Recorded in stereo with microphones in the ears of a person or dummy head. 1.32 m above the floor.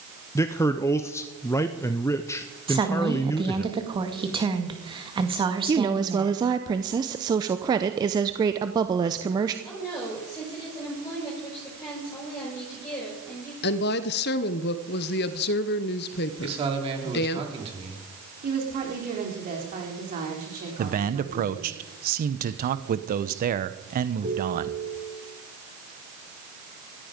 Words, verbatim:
Dick heard oaths ripe and rich, entirely new to him. Suddenly, at the end of the court, he turned and saw her standing there. You know as well as I, Princess, social credit is as great a bubble as commercial. Oh no, since it is an employment which depends only on me to give, and you... And why the sermon book was the Observer newspaper. You saw the man who was talking to me. He was partly driven to this by a desire to shake off. The band approached, seemed to talk with those there, and moved on.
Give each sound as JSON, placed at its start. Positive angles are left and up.
{"t": 0.3, "sound": "a man speaking", "side_deg": 10, "distance_m": 0.6}
{"t": 2.7, "sound": "a woman speaking", "side_deg": -25, "distance_m": 1.9}
{"t": 5.7, "sound": "a woman speaking", "side_deg": -25, "distance_m": 0.7}
{"t": 9.6, "sound": "a woman speaking", "side_deg": 15, "distance_m": 6.5}
{"t": 13.6, "sound": "a woman speaking", "side_deg": 50, "distance_m": 0.8}
{"t": 16.4, "sound": "a man speaking", "side_deg": -35, "distance_m": 4.0}
{"t": 18.4, "sound": "a woman speaking", "side_deg": -45, "distance_m": 3.5}
{"t": 20.8, "sound": "a man speaking", "side_deg": -45, "distance_m": 0.7}
{"t": 24.2, "sound": "a ringtone", "side_deg": -35, "distance_m": 6.0}